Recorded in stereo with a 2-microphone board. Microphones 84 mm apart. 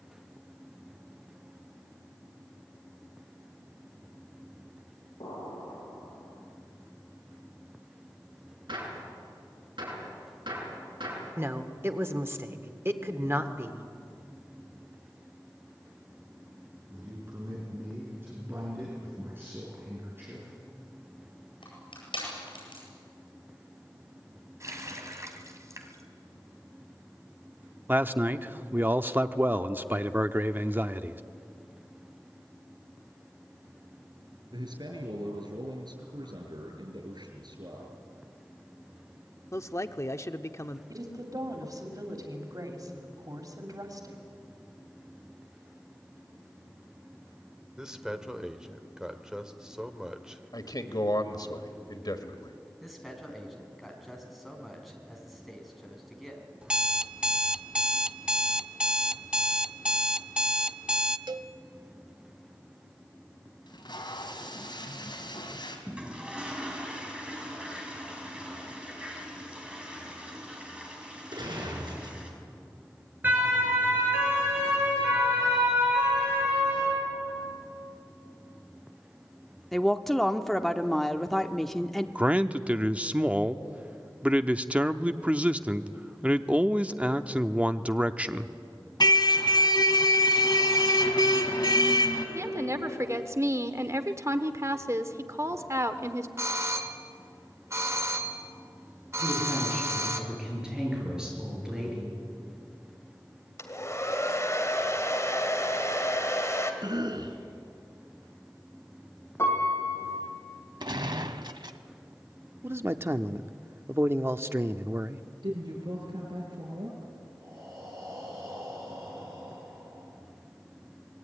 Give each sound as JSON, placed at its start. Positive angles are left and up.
{"t": 5.2, "sound": "an explosion", "side_deg": 85, "distance_m": 9.5}
{"t": 8.7, "sound": "a gunshot", "side_deg": -80, "distance_m": 8.0}
{"t": 11.4, "sound": "a woman speaking", "side_deg": -30, "distance_m": 1.7}
{"t": 16.9, "sound": "a man speaking", "side_deg": -25, "distance_m": 5.5}
{"t": 21.6, "sound": "crushing", "side_deg": 80, "distance_m": 9.0}
{"t": 24.6, "sound": "a running tap", "side_deg": -40, "distance_m": 2.5}
{"t": 27.9, "sound": "a man speaking", "side_deg": -25, "distance_m": 0.7}
{"t": 34.5, "sound": "a man speaking", "side_deg": -60, "distance_m": 7.5}
{"t": 39.5, "sound": "a man speaking", "side_deg": 35, "distance_m": 0.8}
{"t": 40.9, "sound": "a woman speaking", "side_deg": -45, "distance_m": 3.0}
{"t": 47.8, "sound": "a man speaking", "side_deg": -10, "distance_m": 1.6}
{"t": 50.5, "sound": "a man speaking", "side_deg": 55, "distance_m": 1.7}
{"t": 52.8, "sound": "a man speaking", "side_deg": 0, "distance_m": 4.0}
{"t": 56.6, "sound": "an alarm clock", "side_deg": -10, "distance_m": 0.5}
{"t": 61.3, "sound": "a cowbell", "side_deg": -65, "distance_m": 0.7}
{"t": 63.7, "sound": "tape being pulled", "side_deg": 65, "distance_m": 3.5}
{"t": 65.9, "sound": "a toilet flushing", "side_deg": -15, "distance_m": 4.5}
{"t": 71.3, "sound": "a gunshot", "side_deg": -70, "distance_m": 7.0}
{"t": 73.2, "sound": "a siren", "side_deg": -25, "distance_m": 8.0}
{"t": 79.7, "sound": "a woman speaking", "side_deg": 0, "distance_m": 1.0}
{"t": 82.2, "sound": "a man speaking", "side_deg": -15, "distance_m": 0.7}
{"t": 89.0, "sound": "a car horn", "side_deg": 60, "distance_m": 2.0}
{"t": 92.3, "sound": "a woman speaking", "side_deg": -35, "distance_m": 1.4}
{"t": 96.4, "sound": "a doorbell", "side_deg": -35, "distance_m": 1.9}
{"t": 99.2, "sound": "a woman speaking", "side_deg": -10, "distance_m": 10.0}
{"t": 103.6, "sound": "a hair dryer", "side_deg": 35, "distance_m": 2.0}
{"t": 106.8, "sound": "a cough", "side_deg": -55, "distance_m": 5.5}
{"t": 109.4, "sound": "a piano", "side_deg": 30, "distance_m": 8.5}
{"t": 110.8, "sound": "a gunshot", "side_deg": -65, "distance_m": 1.1}
{"t": 112.6, "sound": "a man speaking", "side_deg": -30, "distance_m": 0.7}
{"t": 115.4, "sound": "a woman speaking", "side_deg": -85, "distance_m": 9.5}
{"t": 117.4, "sound": "breathing", "side_deg": -35, "distance_m": 8.0}